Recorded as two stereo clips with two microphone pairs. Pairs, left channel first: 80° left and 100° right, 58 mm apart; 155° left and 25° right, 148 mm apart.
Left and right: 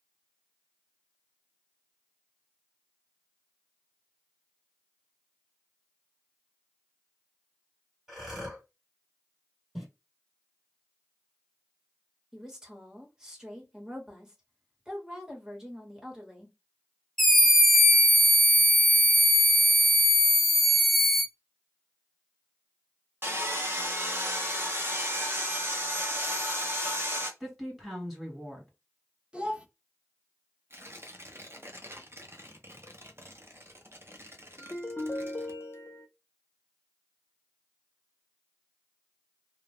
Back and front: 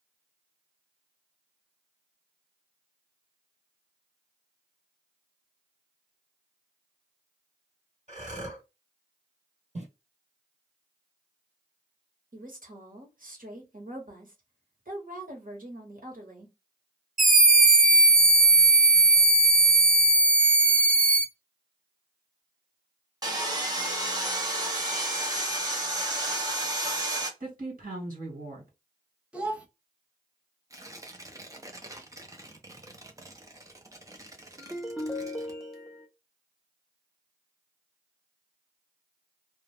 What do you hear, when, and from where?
8.1 s breathing: 15° right, 1.6 m
9.8 s footsteps: 10° right, 1.9 m
12.3 s a woman speaking: 20° right, 1.1 m
17.2 s a scream: 5° right, 0.7 m
23.2 s sawing: 75° right, 0.9 m
27.4 s a woman speaking: 15° right, 1.4 m
29.3 s a child speaking: 85° right, 0.5 m
30.7 s tearing paper: 80° right, 0.6 m
34.6 s a ringtone: 65° left, 0.7 m